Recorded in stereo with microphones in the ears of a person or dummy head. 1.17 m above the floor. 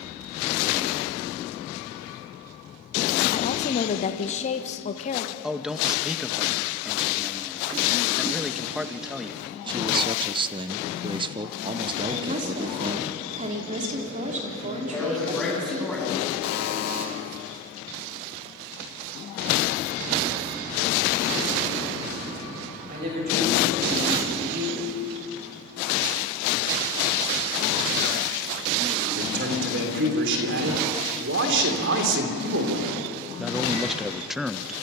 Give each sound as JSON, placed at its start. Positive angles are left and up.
{"t": 3.3, "sound": "a woman speaking", "side_deg": 40, "distance_m": 1.2}
{"t": 5.4, "sound": "a man speaking", "side_deg": -5, "distance_m": 1.1}
{"t": 9.7, "sound": "a man speaking", "side_deg": -20, "distance_m": 0.7}
{"t": 12.1, "sound": "a woman speaking", "side_deg": -35, "distance_m": 3.0}
{"t": 14.8, "sound": "a man speaking", "side_deg": 5, "distance_m": 10.0}
{"t": 16.4, "sound": "a buzzer", "side_deg": 85, "distance_m": 4.5}
{"t": 22.9, "sound": "a woman speaking", "side_deg": -45, "distance_m": 7.5}
{"t": 29.1, "sound": "a man speaking", "side_deg": -60, "distance_m": 3.0}
{"t": 33.4, "sound": "a man speaking", "side_deg": 0, "distance_m": 0.7}